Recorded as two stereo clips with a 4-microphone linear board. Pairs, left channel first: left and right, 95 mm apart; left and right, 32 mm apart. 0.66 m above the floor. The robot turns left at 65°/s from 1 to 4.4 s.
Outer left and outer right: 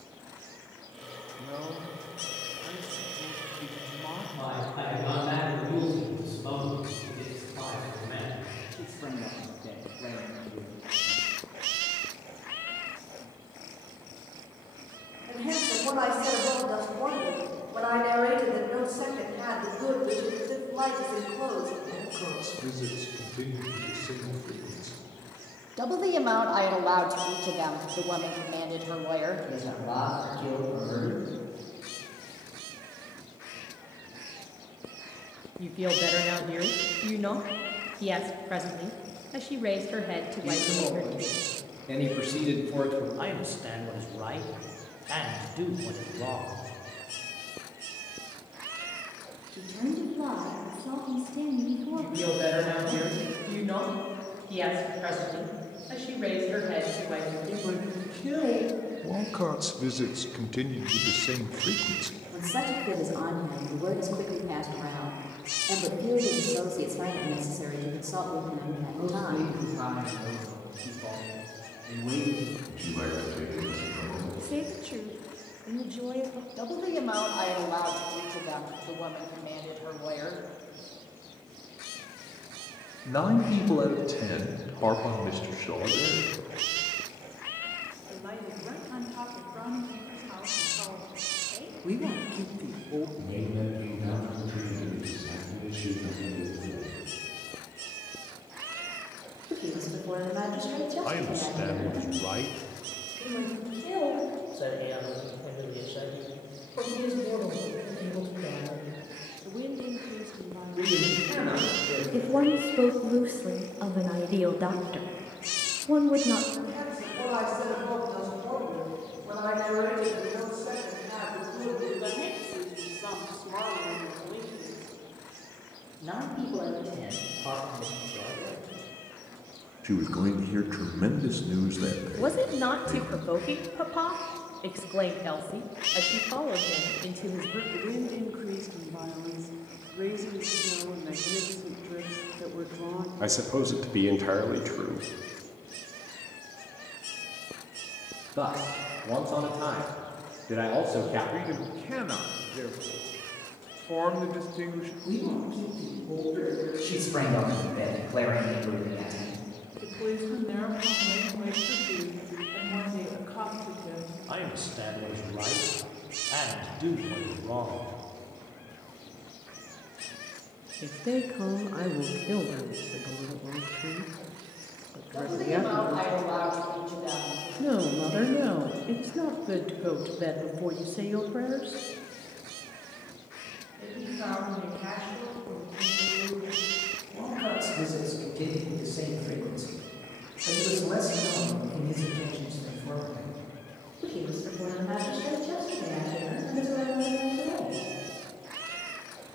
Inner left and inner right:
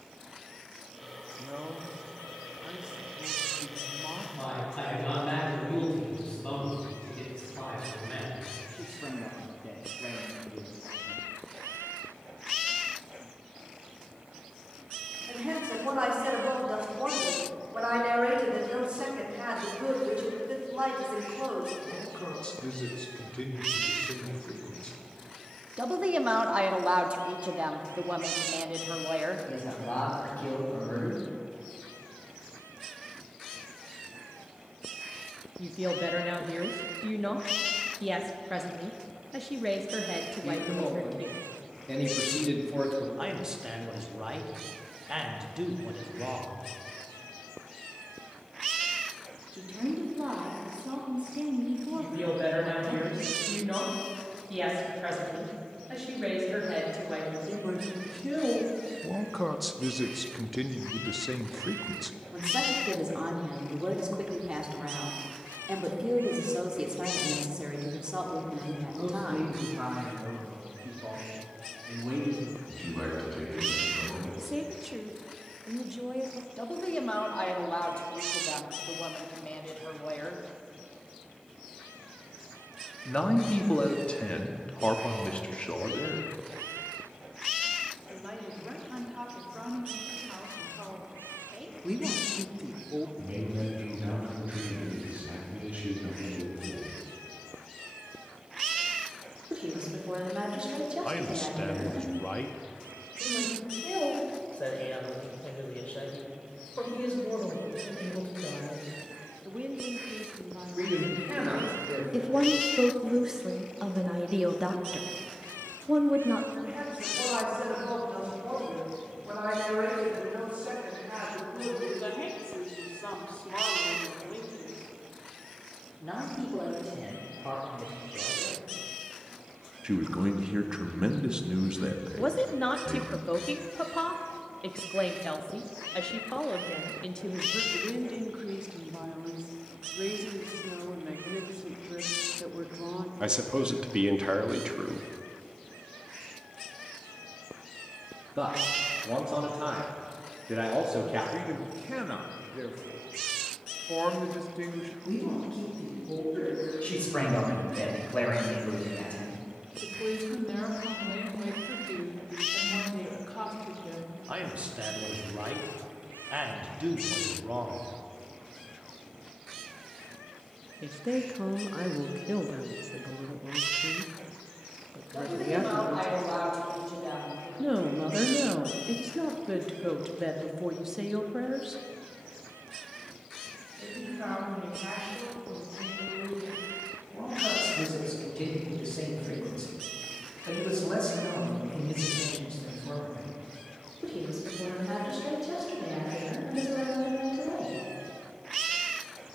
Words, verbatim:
No, I'm supposed to be smart. I, I run that rule to smoke is five for men. She sprang up in bed, playing And hence, what I said above does wonder, when I narrated that no second had the good which in the fifth light is enclosed. Aircraft's visits continue to be signal frequency. Double the amount I had allowed to each of them, the woman commanded her lawyer. Is a lost, killed, or murdered? You feel better now, dear? Do you not? He asked presently, as she raised her head to wipe away her tears. And he proceeded forthwith. I understand what is right, and do what is wrong. She turned to fly, and saw him standing before her. You feel better now, dear? Do you know? He asked presently, as she raised her head to wipe her tears. Walcott's visits continued with the same frequency. When such a fit is on him, the word is quickly passed around, and but few of his associates find it necessary to consult with him at the time. She liked to take it. To say the truth, in the joy of double the amount I had allowed to each of them, the woman commanded her lawyer. Nine people out of ten harp on Mister Shaw there. The light is right on top of Ronnie's house and called, hey? We won't keep the old main lending down from the community exactly as you know. He was before the magistrate justice. I understand what is right. He was killed, said Anne, Amelia said. For he is mortal, able to die. The wind increased in violence. If one spoke loosely of an ideal doctor, one would not. Perhaps what I said above does wonder, when I narrated that no second had the good that makes it some smiling and winking. Nine people out of ten talked to Mister Shaw. She was going to hear tremendous news that day. Was it not too provoking, Papa? Exclaimed Elsie, as she followed him into his room. The wind increased in violence, raising the snow in magnificent drifts that were drawn. I suppose it to be entirely true. Thus, once on a time, did I also capture you? Cannot, therefore, form the distinguished. We won't keep the older. She sprang up in bed, glaring and looking at him. The policeman thereupon made place for food, and one day accosted him. I understand what is right, and do what is wrong. If they come, I will kill them, said the little old tree. But the amount I allowed to each of them. No, Mother, no. It's not good to go to bed before you say your prayers. If you found me casual, Walcott's visits continued with the same frequency, but he was less known in his attentions than formerly. He was before the magistrate yesterday afternoon, and is around today.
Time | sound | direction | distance
1.4 | a man speaking | 35° right | 1.0 m
4.3 | a man speaking | 35° left (ahead or behind) | 4.5 m
8.7 | a man speaking | 35° left (ahead or behind) | 1.0 m
15.3 | a woman speaking | 45° right (ahead or behind) | 1.8 m
21.8 | a man speaking | 40° left (ahead or behind) | 1.6 m
25.8 | a woman speaking | 40° right (ahead or behind) | 0.8 m
29.5 | a man speaking | 70° left (ahead or behind) | 3.5 m
35.6 | a woman speaking | centre (ahead or behind) | 0.6 m
40.4 | a man speaking | 5° left (ahead or behind) | 1.4 m
43.2 | a man speaking | 20° right (ahead or behind) | 1.0 m
49.5 | a woman speaking | 45° right (ahead or behind) | 1.4 m
52.0 | a woman speaking | 10° right (ahead or behind) | 3.5 m
57.5 | a man speaking | 5° left (ahead or behind) | 1.5 m
59.0 | a man speaking | centre (ahead or behind) | 0.6 m
62.3 | a woman speaking | 35° right (ahead or behind) | 1.1 m
68.9 | a man speaking | 45° right (ahead or behind) | 1.4 m
72.7 | a man speaking | 10° left (ahead or behind) | 4.5 m
74.4 | a woman speaking | 10° right (ahead or behind) | 0.7 m
76.6 | a woman speaking | 40° left (ahead or behind) | 1.1 m
83.0 | a man speaking | 40° left (ahead or behind) | 0.9 m
88.1 | a woman speaking | 25° right (ahead or behind) | 1.4 m
91.8 | a woman speaking | 20° right (ahead or behind) | 1.0 m
93.2 | a man speaking | 60° right (ahead or behind) | 4 m
99.5 | a woman speaking | 35° right (ahead or behind) | 2 m
101.0 | a man speaking | 25° left (ahead or behind) | 0.5 m
103.2 | a man speaking | 55° left (ahead or behind) | 2 m
109.5 | a woman speaking | 50° right (ahead or behind) | 0.9 m
110.8 | a man speaking | 60° right (ahead or behind) | 2 m
112.1 | a woman speaking | 20° right (ahead or behind) | 0.7 m
116.5 | a woman speaking | 75° right (ahead or behind) | 4.5 m
122.0 | a woman speaking | 50° left (ahead or behind) | 1.4 m
126.0 | a man speaking | 10° right (ahead or behind) | 1.2 m
129.8 | a man speaking | 30° right (ahead or behind) | 0.7 m
132.2 | a woman speaking | 25° left (ahead or behind) | 0.7 m
137.7 | a woman speaking | 30° right (ahead or behind) | 0.9 m
143.2 | a man speaking | 35° right (ahead or behind) | 0.6 m
148.4 | a man speaking | 30° right (ahead or behind) | 0.9 m
151.3 | a man speaking | 5° right (ahead or behind) | 0.7 m
155.1 | a woman speaking | 35° left (ahead or behind) | 3.5 m
156.8 | a man speaking | 45° left (ahead or behind) | 2.5 m
159.8 | a woman speaking | 20° left (ahead or behind) | 1.4 m
164.3 | a man speaking | 50° right (ahead or behind) | 1.1 m
170.8 | a woman speaking | 15° right (ahead or behind) | 0.6 m
175.1 | a woman speaking | 10° left (ahead or behind) | 3.5 m
177.6 | a woman speaking | 20° right (ahead or behind) | 0.8 m
183.8 | a man speaking | 25° right (ahead or behind) | 2.5 m
187.1 | a man speaking | 40° left (ahead or behind) | 4 m
194.0 | a woman speaking | 15° right (ahead or behind) | 2 m